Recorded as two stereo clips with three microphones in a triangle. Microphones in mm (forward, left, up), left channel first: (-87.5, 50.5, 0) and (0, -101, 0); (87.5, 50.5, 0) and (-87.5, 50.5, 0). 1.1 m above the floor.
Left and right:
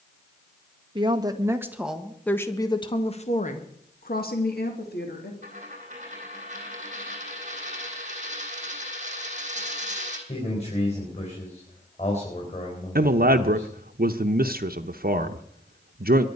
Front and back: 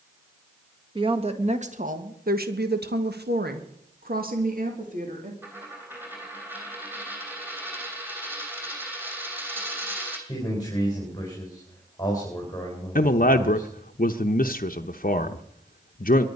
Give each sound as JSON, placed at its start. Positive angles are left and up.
{"t": 0.9, "sound": "a woman speaking", "azimuth_deg": -120, "distance_m": 1.7}
{"t": 5.4, "sound": "a dropped coin", "azimuth_deg": -100, "distance_m": 3.0}
{"t": 10.3, "sound": "a man speaking", "azimuth_deg": 70, "distance_m": 4.0}
{"t": 12.9, "sound": "a man speaking", "azimuth_deg": -35, "distance_m": 0.7}